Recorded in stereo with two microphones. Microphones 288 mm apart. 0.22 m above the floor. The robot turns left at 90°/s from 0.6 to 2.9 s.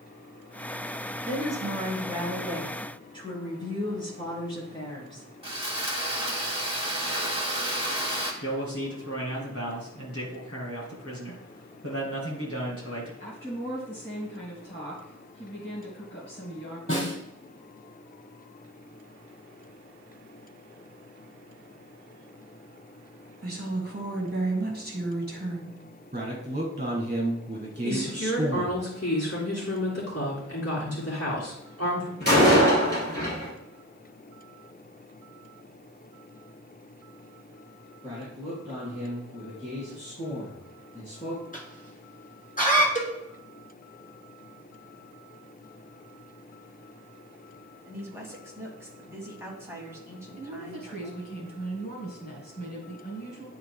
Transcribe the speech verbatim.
Then his mind ran away to a review of his father's affairs. You'll will see throwing out the ballast, and Dick will carry off the prisoner. But let nothing be done until I... After more of the same kind of talk, he began to cook up some yarn. I shall look forward very much to your return. Braddock looked on him with a gaze of scorn. He secured Arnold's keys from his room at the club and got into the house, armed with... Braddock looked on him with a gaze of scorn and spoke... In these Wessex nooks, the busy outsiders ancient times... In the trees we came to an enormous nest made of the unusual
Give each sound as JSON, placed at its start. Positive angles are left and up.
{"t": 1.2, "sound": "a woman speaking", "azimuth_deg": -50, "distance_m": 3.0}
{"t": 5.4, "sound": "sawing", "side_deg": -20, "distance_m": 1.5}
{"t": 8.4, "sound": "a man speaking", "side_deg": 50, "distance_m": 1.9}
{"t": 13.2, "sound": "a woman speaking", "side_deg": 40, "distance_m": 1.8}
{"t": 16.9, "sound": "a snare drum", "side_deg": 40, "distance_m": 3.5}
{"t": 23.4, "sound": "a woman speaking", "side_deg": -35, "distance_m": 1.8}
{"t": 26.1, "sound": "a man speaking", "side_deg": -25, "distance_m": 2.5}
{"t": 27.8, "sound": "a woman speaking", "side_deg": 50, "distance_m": 2.5}
{"t": 32.2, "sound": "a door slam", "side_deg": 35, "distance_m": 3.5}
{"t": 38.0, "sound": "a man speaking", "side_deg": 15, "distance_m": 3.5}
{"t": 41.5, "sound": "a cough", "side_deg": 30, "distance_m": 2.5}
{"t": 43.0, "sound": "a cowbell", "side_deg": 25, "distance_m": 1.1}
{"t": 47.9, "sound": "a woman speaking", "side_deg": -10, "distance_m": 1.7}
{"t": 50.3, "sound": "a woman speaking", "side_deg": 30, "distance_m": 2.0}